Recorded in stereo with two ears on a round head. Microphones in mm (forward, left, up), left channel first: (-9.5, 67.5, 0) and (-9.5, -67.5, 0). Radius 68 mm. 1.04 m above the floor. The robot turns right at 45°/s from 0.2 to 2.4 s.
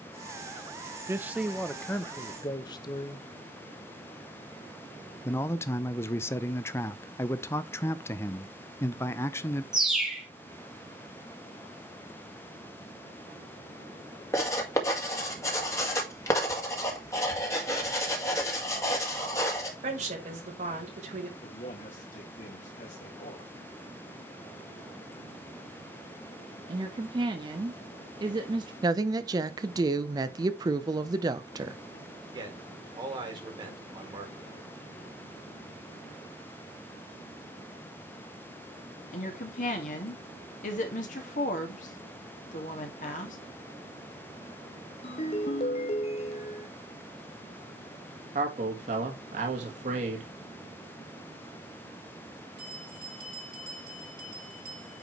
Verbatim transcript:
Just see what a country it goes through. Then all the time I was resetting the trap, I would talk trap to him, and by action it... Friendship is the bond between... One has to take things as they are. And her companion, is it Mister Nothing that Jack could do met the approval of the doctor. Yet, all eyes were bent on Margaret. And your companion, is it Mister Forbes? The woman asked. Harp, old fella, I was afraid.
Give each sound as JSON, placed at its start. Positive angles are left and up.
{"t": 1.1, "sound": "a man speaking", "azimuth_deg": -25, "distance_m": 0.7}
{"t": 5.2, "sound": "a man speaking", "side_deg": 15, "distance_m": 0.5}
{"t": 9.7, "sound": "a bird", "side_deg": -5, "distance_m": 2.5}
{"t": 14.3, "sound": "writing", "side_deg": 20, "distance_m": 1.8}
{"t": 19.8, "sound": "a woman speaking", "side_deg": -50, "distance_m": 4.5}
{"t": 21.4, "sound": "a man speaking", "side_deg": 50, "distance_m": 3.0}
{"t": 26.7, "sound": "a woman speaking", "side_deg": -30, "distance_m": 1.0}
{"t": 28.8, "sound": "a woman speaking", "side_deg": -25, "distance_m": 0.7}
{"t": 32.3, "sound": "a man speaking", "side_deg": -30, "distance_m": 1.9}
{"t": 39.1, "sound": "a woman speaking", "side_deg": 50, "distance_m": 2.0}
{"t": 45.0, "sound": "a ringtone", "side_deg": 40, "distance_m": 0.8}
{"t": 48.4, "sound": "a man speaking", "side_deg": -50, "distance_m": 1.6}
{"t": 52.6, "sound": "a bell", "side_deg": -80, "distance_m": 4.5}